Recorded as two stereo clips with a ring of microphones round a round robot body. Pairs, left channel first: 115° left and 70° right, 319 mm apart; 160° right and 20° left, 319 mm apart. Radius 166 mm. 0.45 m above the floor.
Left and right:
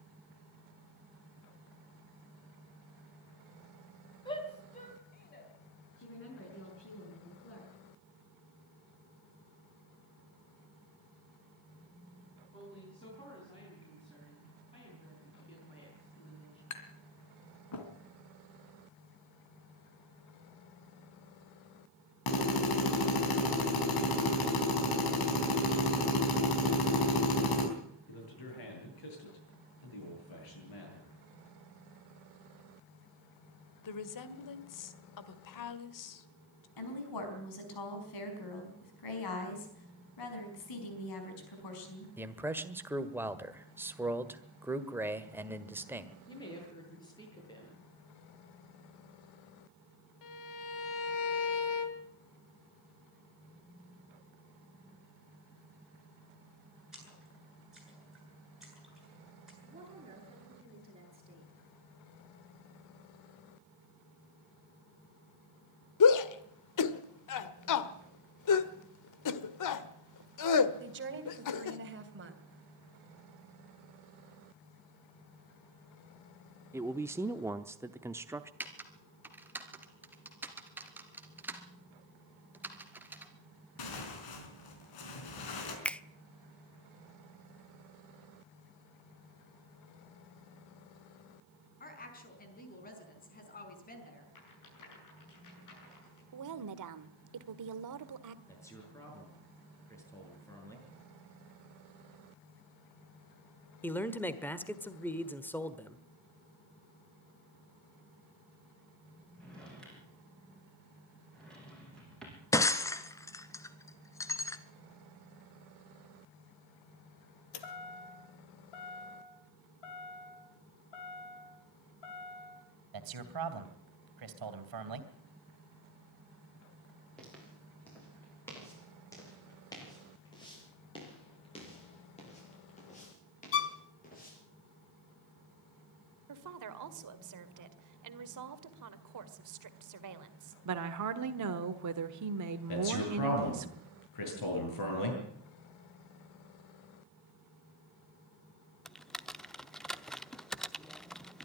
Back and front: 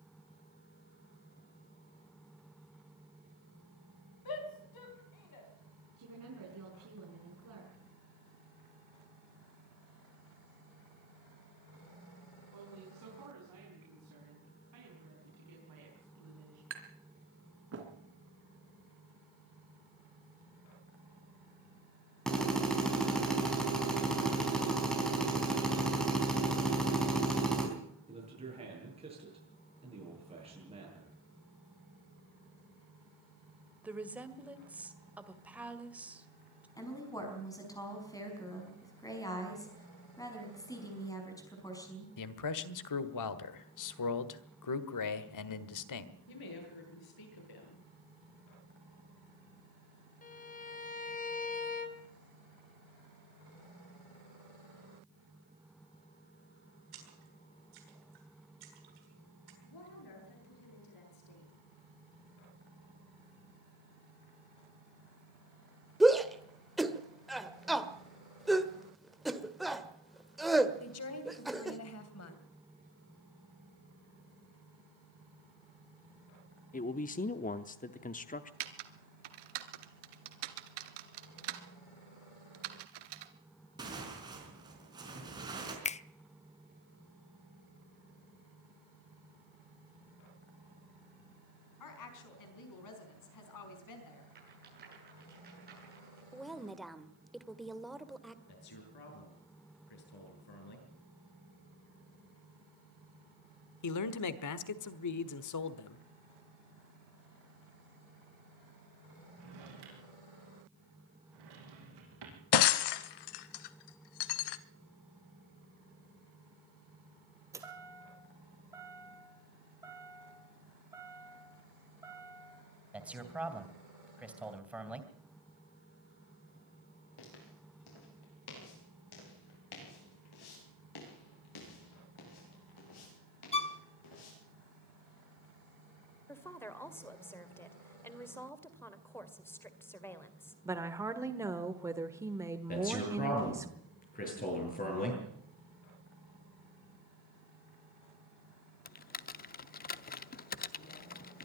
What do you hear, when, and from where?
4.2 s a shout: 170° right, 4 m; by 5.5 s 170° left, 4.5 m
6.0 s a woman speaking: 60° left, 7 m
12.5 s a woman speaking: 40° left, 6 m
16.7 s tapping: 75° left, 3 m
22.3 s a drill: 115° left, 4.5 m
28.1 s a man speaking: 95° left, 9.5 m
33.8 s a woman speaking: 110° left, 1.9 m
36.8 s a woman speaking: 125° left, 5 m
42.2 s a man speaking: 150° right, 1.5 m
46.3 s a woman speaking: 170° right, 8.5 m
50.2 s a violin: 135° left, 2 m
56.9 s a splash: 20° left, 8 m
59.6 s a woman speaking: 140° right, 8.5 m
66.0 s a shout: 115° left, 1.4 m
70.8 s a woman speaking: 120° right, 3 m
76.7 s a man speaking: 140° right, 0.8 m
78.6 s typing on a keyboard: 15° left, 1.5 m
83.8 s tearing paper: 100° left, 4.5 m
85.8 s a finger snap: 165° right, 0.6 m
91.8 s a woman speaking: 175° left, 4.5 m
94.3 s a rattle: 85° left, 8.5 m
96.3 s a woman speaking: 70° right, 1.3 m
98.5 s a man speaking: 165° right, 7.5 m
103.8 s a man speaking: 165° right, 1.2 m
109.3 s a drawer: 25° left, 5.5 m
112.5 s breaking glass: 165° right, 0.8 m
117.5 s a chime: 105° left, 2 m
122.9 s a man speaking: 65° right, 2.5 m
127.2 s footsteps: 160° right, 8.5 m; by 134.4 s 175° left, 9 m
133.5 s a violin: 140° left, 0.9 m
136.3 s a woman speaking: 75° right, 1.9 m
140.7 s a woman speaking: 55° right, 1.2 m
142.7 s a man speaking: 140° left, 8.5 m
148.8 s typing on a keyboard: 160° right, 0.7 m